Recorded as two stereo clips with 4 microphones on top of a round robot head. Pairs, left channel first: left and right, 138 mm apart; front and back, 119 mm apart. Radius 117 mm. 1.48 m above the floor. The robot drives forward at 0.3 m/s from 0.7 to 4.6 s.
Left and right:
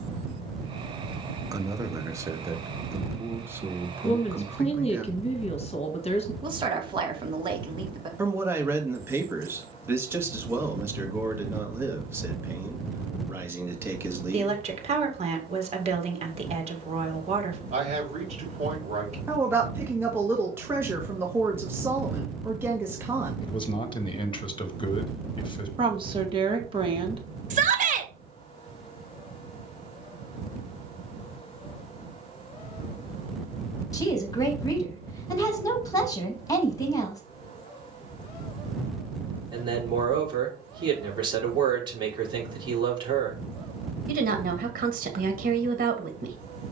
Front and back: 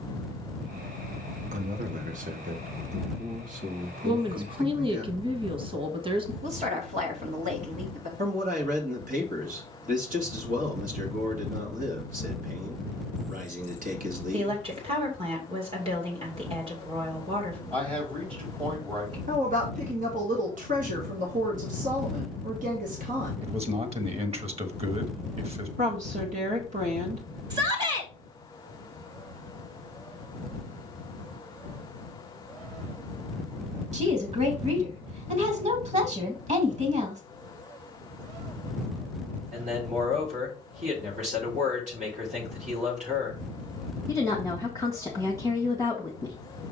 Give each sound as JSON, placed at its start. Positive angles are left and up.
{"t": 1.5, "sound": "a man speaking", "azimuth_deg": -155, "distance_m": 1.2}
{"t": 4.0, "sound": "a woman speaking", "azimuth_deg": 130, "distance_m": 1.4}
{"t": 6.4, "sound": "a woman speaking", "azimuth_deg": -145, "distance_m": 2.5}
{"t": 8.2, "sound": "a man speaking", "azimuth_deg": -165, "distance_m": 2.0}
{"t": 14.3, "sound": "a woman speaking", "azimuth_deg": -130, "distance_m": 2.5}
{"t": 17.7, "sound": "a man speaking", "azimuth_deg": -125, "distance_m": 4.5}
{"t": 19.3, "sound": "a woman speaking", "azimuth_deg": -165, "distance_m": 1.7}
{"t": 23.4, "sound": "a man speaking", "azimuth_deg": 145, "distance_m": 1.6}
{"t": 25.8, "sound": "a woman speaking", "azimuth_deg": -145, "distance_m": 2.0}
{"t": 27.5, "sound": "a shout", "azimuth_deg": -120, "distance_m": 2.0}
{"t": 33.9, "sound": "a woman speaking", "azimuth_deg": 155, "distance_m": 3.0}
{"t": 39.5, "sound": "a man speaking", "azimuth_deg": -145, "distance_m": 4.5}
{"t": 44.1, "sound": "a woman speaking", "azimuth_deg": -110, "distance_m": 1.6}